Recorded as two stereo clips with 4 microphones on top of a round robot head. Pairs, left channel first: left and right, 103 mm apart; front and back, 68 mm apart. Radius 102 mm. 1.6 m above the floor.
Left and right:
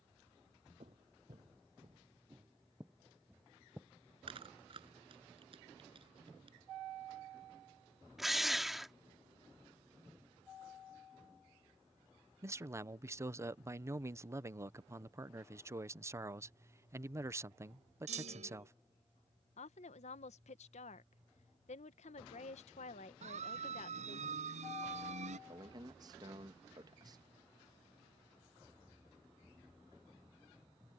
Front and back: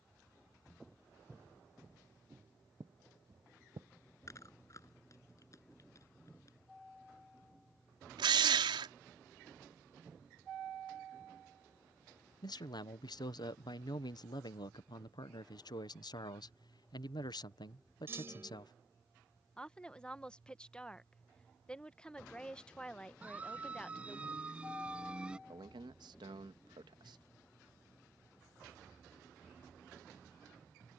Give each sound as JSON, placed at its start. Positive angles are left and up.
{"t": 0.8, "sound": "footsteps", "azimuth_deg": -85}
{"t": 4.3, "sound": "chewing", "azimuth_deg": -55}
{"t": 8.2, "sound": "a drill", "azimuth_deg": 180}
{"t": 12.4, "sound": "a man speaking", "azimuth_deg": -25}
{"t": 18.1, "sound": "a clunk", "azimuth_deg": -110}
{"t": 19.6, "sound": "a woman speaking", "azimuth_deg": 80}
{"t": 23.2, "sound": "a siren", "azimuth_deg": -105}
{"t": 25.5, "sound": "a man speaking", "azimuth_deg": -150}